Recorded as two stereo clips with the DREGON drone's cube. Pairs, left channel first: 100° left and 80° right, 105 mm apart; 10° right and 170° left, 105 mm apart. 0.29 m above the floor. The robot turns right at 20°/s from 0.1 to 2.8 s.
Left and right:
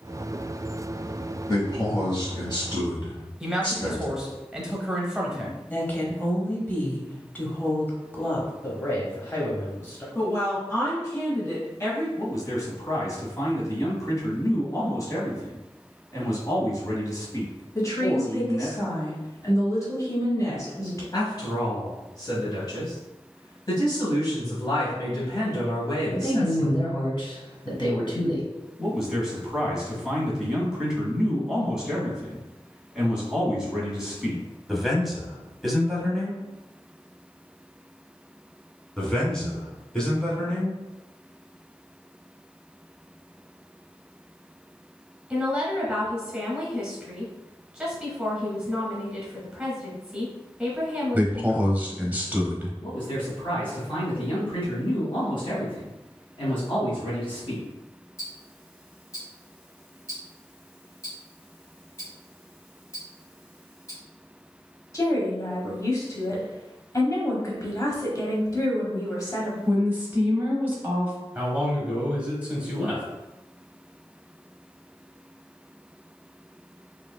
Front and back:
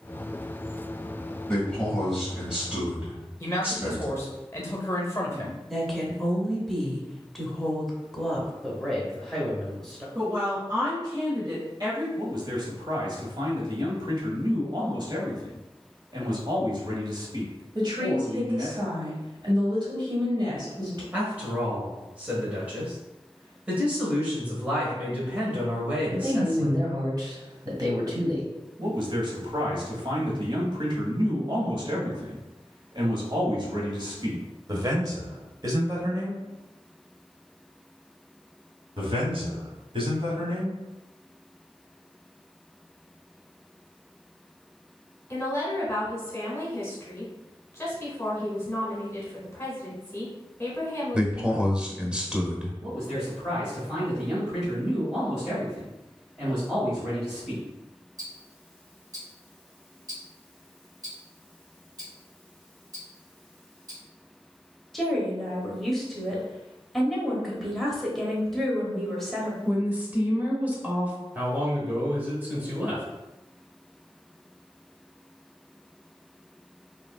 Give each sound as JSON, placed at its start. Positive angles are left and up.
{"t": 1.5, "sound": "a man speaking", "azimuth_deg": 70, "distance_m": 1.5}
{"t": 3.4, "sound": "a man speaking", "azimuth_deg": -5, "distance_m": 1.0}
{"t": 5.7, "sound": "a woman speaking", "azimuth_deg": 75, "distance_m": 1.0}
{"t": 8.6, "sound": "a man speaking", "azimuth_deg": 75, "distance_m": 0.9}
{"t": 10.2, "sound": "a woman speaking", "azimuth_deg": 145, "distance_m": 1.5}
{"t": 12.2, "sound": "a man speaking", "azimuth_deg": 145, "distance_m": 1.4}
{"t": 17.8, "sound": "a woman speaking", "azimuth_deg": 145, "distance_m": 1.8}
{"t": 21.1, "sound": "a man speaking", "azimuth_deg": 105, "distance_m": 1.2}
{"t": 26.1, "sound": "a man speaking", "azimuth_deg": 130, "distance_m": 1.8}
{"t": 28.8, "sound": "a man speaking", "azimuth_deg": -165, "distance_m": 1.5}
{"t": 34.7, "sound": "a man speaking", "azimuth_deg": -170, "distance_m": 1.0}
{"t": 39.0, "sound": "a man speaking", "azimuth_deg": -175, "distance_m": 1.7}
{"t": 45.3, "sound": "a woman speaking", "azimuth_deg": -10, "distance_m": 1.4}
{"t": 51.1, "sound": "a man speaking", "azimuth_deg": -125, "distance_m": 0.9}
{"t": 52.8, "sound": "a man speaking", "azimuth_deg": 90, "distance_m": 1.7}
{"t": 58.2, "sound": "ticking", "azimuth_deg": 140, "distance_m": 2.0}
{"t": 64.9, "sound": "a woman speaking", "azimuth_deg": 75, "distance_m": 1.1}
{"t": 69.7, "sound": "a woman speaking", "azimuth_deg": -130, "distance_m": 1.1}
{"t": 71.3, "sound": "a man speaking", "azimuth_deg": -140, "distance_m": 1.4}